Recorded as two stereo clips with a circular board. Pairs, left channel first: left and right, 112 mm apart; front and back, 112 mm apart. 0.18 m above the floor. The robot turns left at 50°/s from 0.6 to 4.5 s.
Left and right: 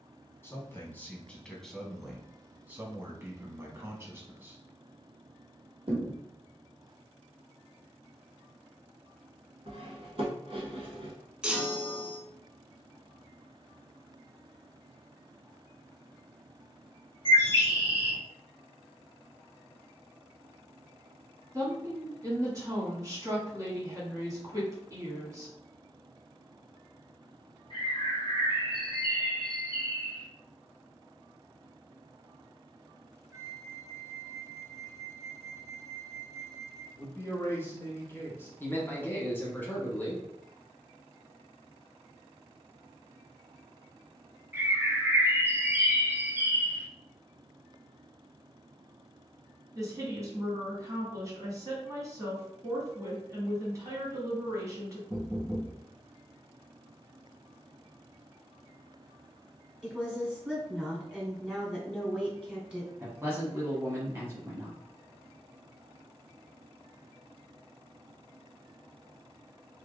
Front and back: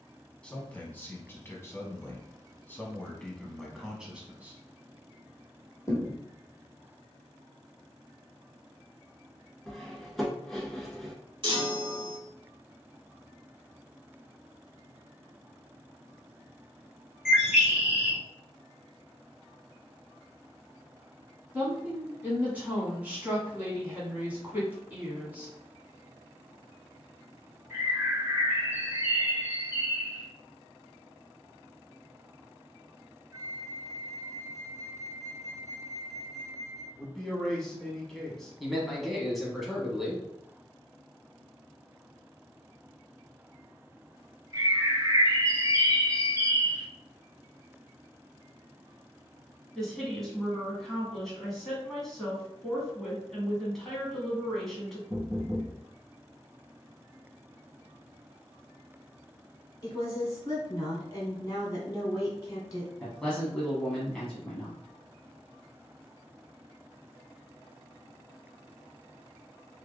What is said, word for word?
Something seemed to tick suddenly, somewhere deep in my consciousness. Something in the tone struck Lady Henry's quick ears. Would be a race in any case. He met my gaze imperturbably. This hideous murder accomplished, I set myself forthwith and with entire deliberation to... It was a slip knot, and now that no weight kept it... A pleasant little woman answered my knock.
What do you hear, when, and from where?
0.4 s a man speaking: 65° left, 1.0 m; by 4.6 s 130° right, 1.0 m
5.9 s a thud: 60° right, 1.6 m
9.7 s cutlery clinking: 90° right, 1.2 m
11.4 s a chime: 165° right, 0.8 m
17.2 s a bird: 100° left, 1.7 m
21.5 s a woman speaking: 120° right, 1.6 m
27.7 s a bird: 110° left, 1.4 m
33.3 s a flute: 140° right, 0.7 m
36.9 s a man speaking: 80° left, 1.3 m
38.6 s a man speaking: 90° left, 1.1 m
44.5 s a bird: 145° right, 0.9 m
49.8 s a woman speaking: 85° right, 1.6 m
55.1 s knocking: 150° right, 0.8 m
59.8 s a woman speaking: 15° right, 1.2 m
63.0 s a man speaking: 75° right, 1.2 m